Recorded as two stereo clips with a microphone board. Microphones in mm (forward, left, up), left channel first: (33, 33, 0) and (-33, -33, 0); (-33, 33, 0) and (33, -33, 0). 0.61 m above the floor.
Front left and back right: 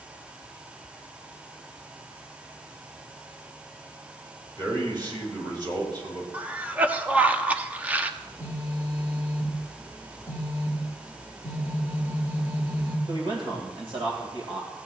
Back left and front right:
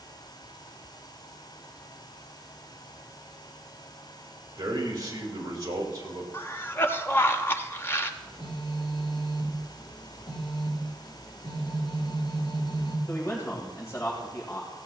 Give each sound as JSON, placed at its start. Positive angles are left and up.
{"t": 4.6, "sound": "a man speaking", "azimuth_deg": -90, "distance_m": 3.0}
{"t": 6.3, "sound": "a cough", "azimuth_deg": 165, "distance_m": 0.7}
{"t": 8.2, "sound": "a phone buzzing", "azimuth_deg": 160, "distance_m": 1.8}
{"t": 13.1, "sound": "a man speaking", "azimuth_deg": -165, "distance_m": 2.5}